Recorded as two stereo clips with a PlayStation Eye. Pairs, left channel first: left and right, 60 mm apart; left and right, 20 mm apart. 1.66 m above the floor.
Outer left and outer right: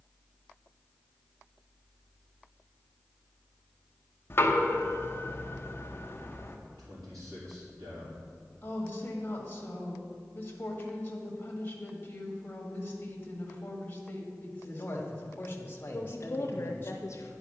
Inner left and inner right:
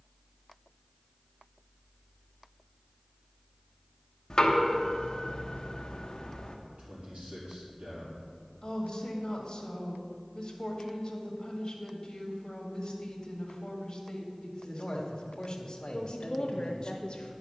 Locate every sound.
4.3 s knocking: 40° left (ahead or behind), 0.8 m
6.8 s a man speaking: 85° right, 4 m
8.6 s a woman speaking: 30° left (ahead or behind), 1.5 m
14.6 s a man speaking: 35° left (ahead or behind), 1.3 m
15.9 s a woman speaking: 55° left (ahead or behind), 0.7 m